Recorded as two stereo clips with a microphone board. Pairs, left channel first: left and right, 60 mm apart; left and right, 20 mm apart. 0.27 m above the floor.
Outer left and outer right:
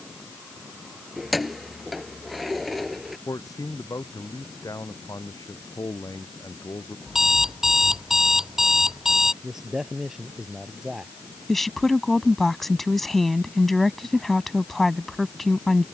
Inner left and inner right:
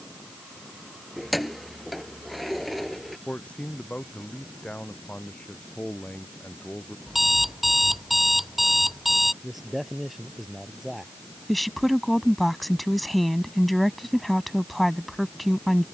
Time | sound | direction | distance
1.2 | keys jangling | centre (ahead or behind) | ?
3.3 | a man speaking | 80° left | ?
7.1 | an alarm clock | 10° right (ahead or behind) | ?
9.4 | a man speaking | 10° right (ahead or behind) | ?
11.5 | a woman speaking | 5° left (ahead or behind) | ?